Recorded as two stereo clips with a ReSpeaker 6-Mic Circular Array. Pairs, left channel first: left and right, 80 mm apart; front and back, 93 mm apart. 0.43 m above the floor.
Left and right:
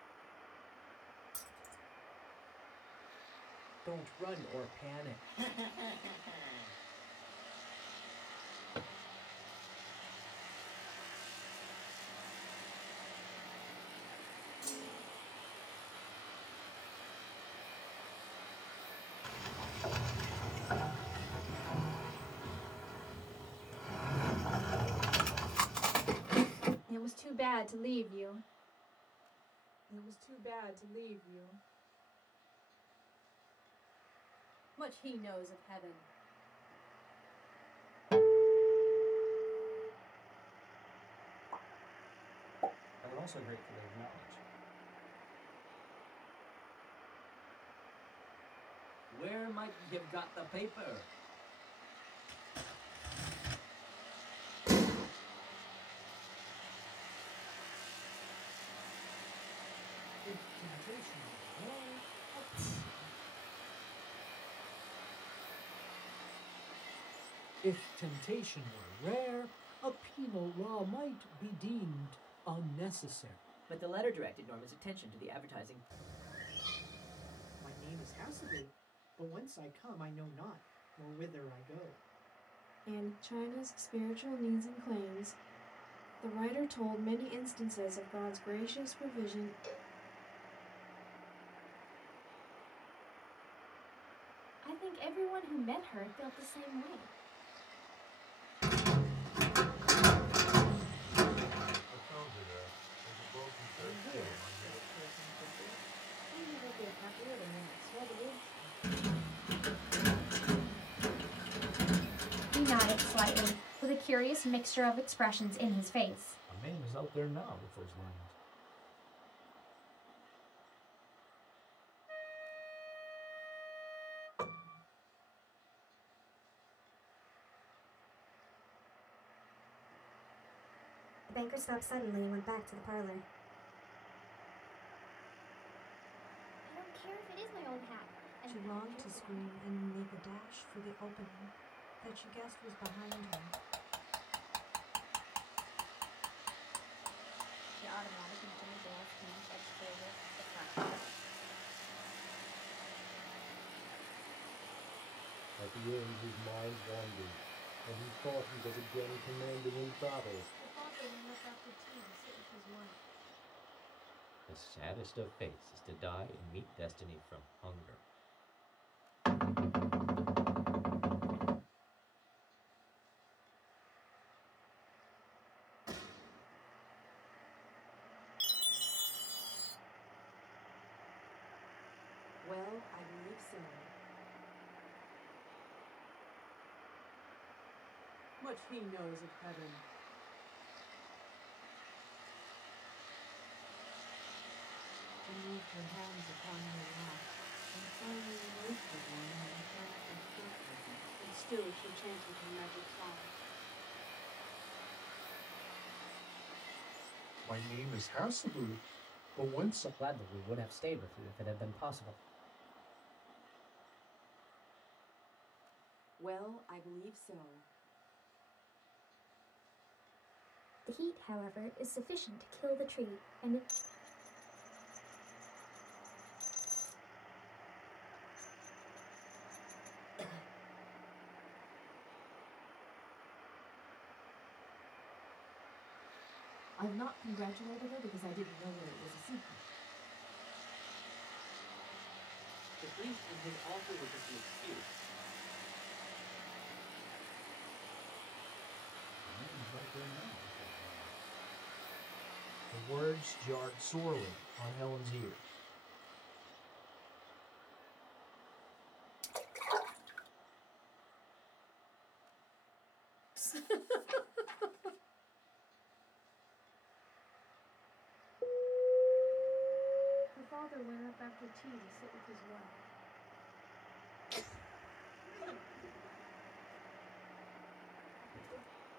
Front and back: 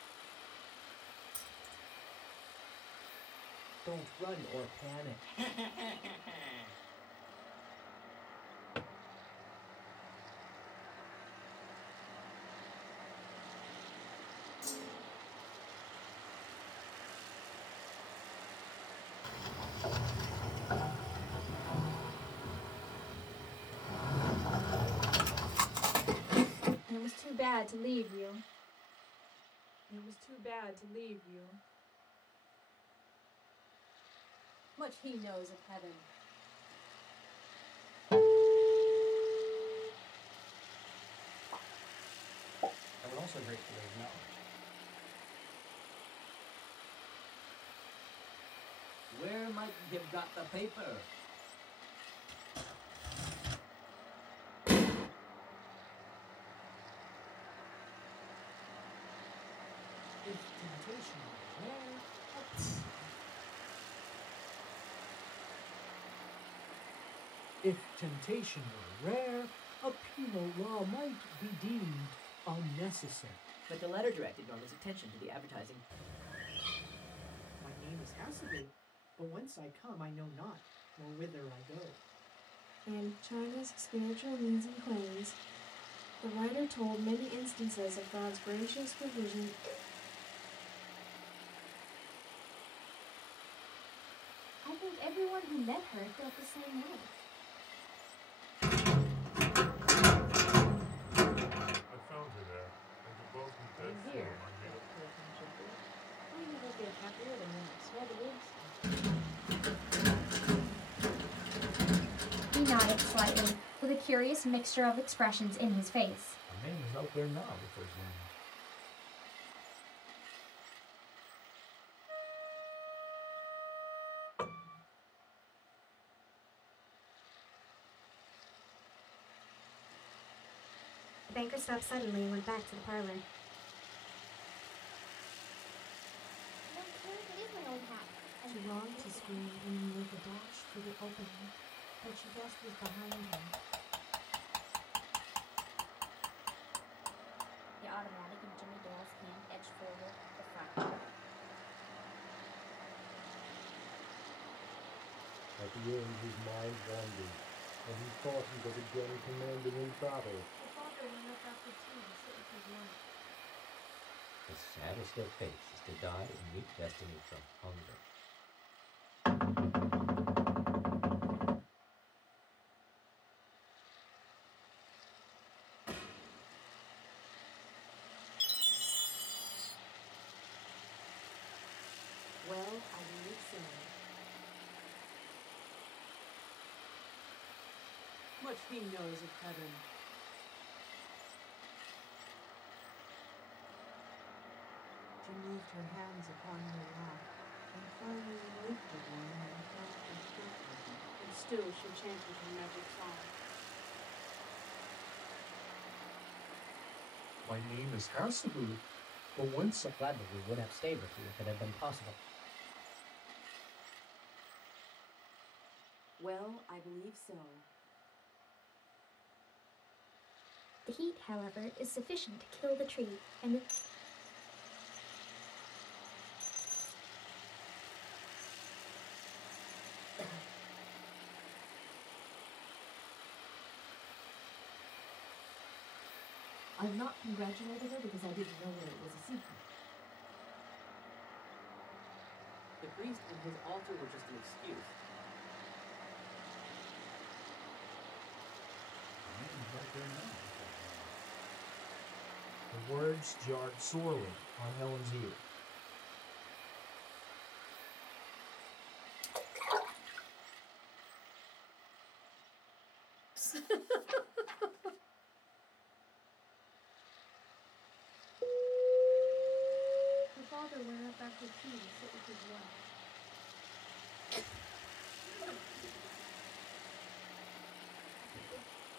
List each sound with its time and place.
1.3 s keys jangling: 175° right, 1.7 m
3.9 s a woman speaking: 15° left, 0.8 m
5.2 s laughter: 90° right, 1.2 m
8.8 s a drawer: 80° right, 0.9 m
14.6 s a clunk: 170° right, 1.1 m
19.2 s a sliding door: 10° left, 0.8 m
25.2 s chewing: 165° left, 1.1 m
26.9 s a woman speaking: 160° left, 1.9 m
29.9 s a woman speaking: 80° right, 1.5 m
34.8 s a woman speaking: 150° left, 1.6 m
38.1 s a guitar: straight behind, 1.2 m
41.5 s a pop: 170° right, 1.6 m
43.0 s a man speaking: 105° right, 1.5 m
49.1 s a man speaking: 145° left, 1.7 m
52.3 s crumpling: 160° right, 1.8 m
54.7 s an explosion: 115° right, 0.9 m
60.2 s a man speaking: 90° right, 1.2 m
62.5 s breathing: 30° left, 1.1 m
67.6 s a man speaking: 50° left, 0.8 m
73.7 s a man speaking: 135° right, 0.9 m
75.9 s a bird: 110° right, 1.3 m
77.6 s a man speaking: 145° right, 1.3 m
82.9 s a woman speaking: 155° right, 1.3 m
89.6 s a cowbell: 35° left, 1.3 m
94.6 s a woman speaking: 175° left, 2 m
98.6 s a rattle: 125° right, 1.1 m
101.9 s a man speaking: 90° right, 1.4 m
103.8 s a woman speaking: 75° right, 0.8 m
108.8 s a rattle: 150° left, 1.7 m
112.5 s a woman speaking: 150° left, 2 m
116.5 s a man speaking: 35° left, 1.2 m
122.1 s a flute: 155° left, 1.5 m
124.4 s a piano: 60° right, 0.7 m
131.3 s a woman speaking: 85° right, 1.5 m
136.7 s a woman speaking: 170° left, 1.6 m
138.5 s a woman speaking: 20° left, 1.0 m
142.8 s cutlery clinking: 135° right, 1.0 m
147.8 s a woman speaking: 150° left, 1.5 m
150.8 s an explosion: 175° right, 0.9 m
155.6 s a man speaking: 50° left, 0.8 m
160.6 s a woman speaking: 130° left, 1.6 m
164.5 s a man speaking: 15° left, 0.9 m
169.2 s knocking: 175° left, 1.1 m
175.9 s a gunshot: 115° right, 1.0 m
178.4 s a chime: 165° left, 1.7 m
182.4 s a woman speaking: 140° right, 1.3 m
188.4 s a woman speaking: 90° right, 0.8 m
195.2 s a woman speaking: 165° left, 1.0 m
201.2 s a woman speaking: 135° left, 1.1 m
207.4 s a man speaking: 140° left, 1.4 m
210.0 s a man speaking: 105° right, 1.6 m
216.2 s a woman speaking: 150° right, 1.4 m
220.9 s a woman speaking: 80° right, 0.9 m
223.7 s dishes clattering: 110° left, 0.9 m
230.2 s a cough: 140° right, 1.0 m
236.8 s a woman speaking: 130° left, 1.6 m
242.8 s a man speaking: 140° left, 1.0 m
249.2 s a man speaking: 10° left, 1.4 m
252.7 s a man speaking: 25° left, 1.0 m
259.2 s a splash: 125° left, 1.6 m
263.4 s a giggle: 115° left, 0.7 m
268.4 s an alarm: 130° left, 0.6 m
270.4 s a woman speaking: 140° left, 0.7 m
274.3 s laughter: straight ahead, 0.7 m